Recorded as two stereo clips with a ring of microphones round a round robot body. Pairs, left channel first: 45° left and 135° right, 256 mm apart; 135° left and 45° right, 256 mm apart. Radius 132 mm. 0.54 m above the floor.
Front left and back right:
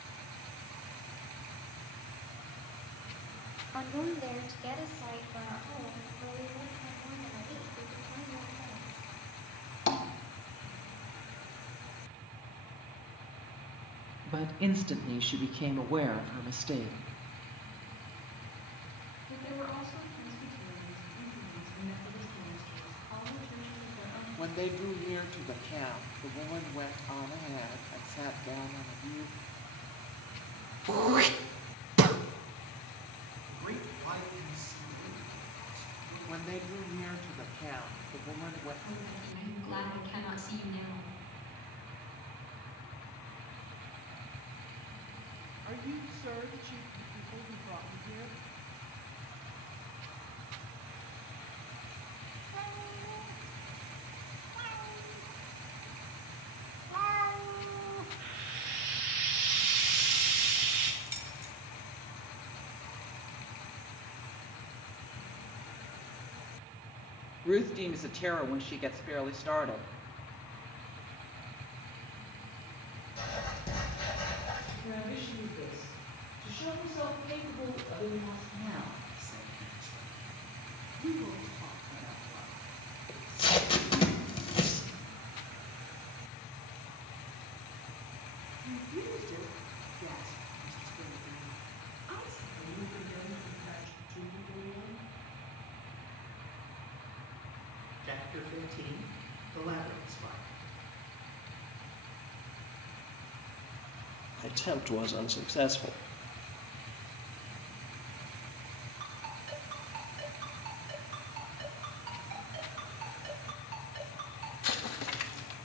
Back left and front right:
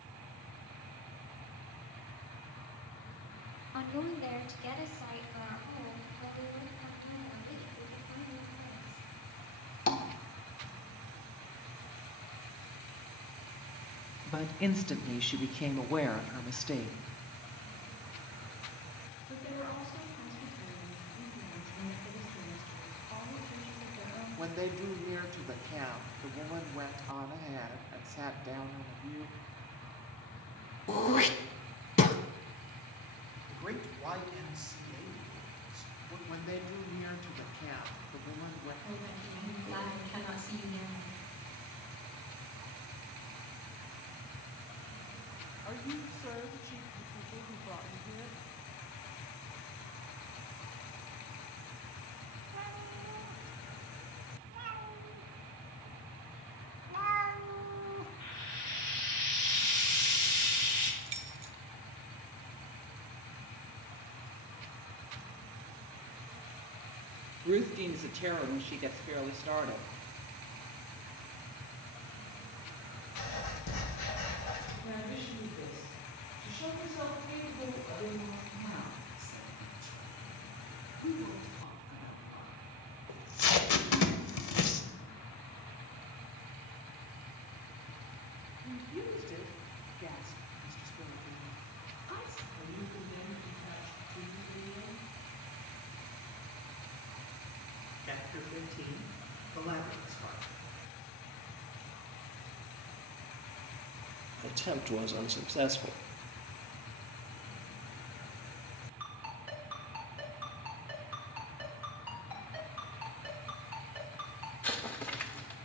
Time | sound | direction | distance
3.7 | a woman speaking | 130° left | 1.0 m
9.9 | tapping | 80° left | 1.4 m
14.3 | a woman speaking | 140° right | 0.8 m
19.3 | a woman speaking | 75° left | 4 m
24.4 | a woman speaking | 15° left | 0.9 m
30.9 | throat clearing | 165° right | 0.7 m
33.5 | a man speaking | 130° right | 3 m
36.3 | a woman speaking | 130° left | 1.0 m
38.8 | a woman speaking | 55° left | 5 m
45.6 | a woman speaking | 150° right | 0.9 m
52.5 | a cat meowing | 100° right | 0.9 m
58.2 | frying | 150° right | 5 m
61.0 | keys jangling | 60° right | 0.9 m
67.5 | a woman speaking | 40° right | 0.7 m
73.2 | writing | 115° left | 6 m
74.8 | a woman speaking | 100° left | 4.5 m
78.5 | a woman speaking | 155° left | 7.5 m
83.1 | tape being pulled | 115° left | 1.2 m
88.6 | a woman speaking | 170° right | 2.5 m
92.6 | a woman speaking | 85° left | 7 m
98.0 | a man speaking | straight behind | 4.5 m
104.4 | a man speaking | straight ahead | 0.7 m
109.0 | a ringtone | 130° right | 4 m
114.6 | an explosion | 50° left | 1.0 m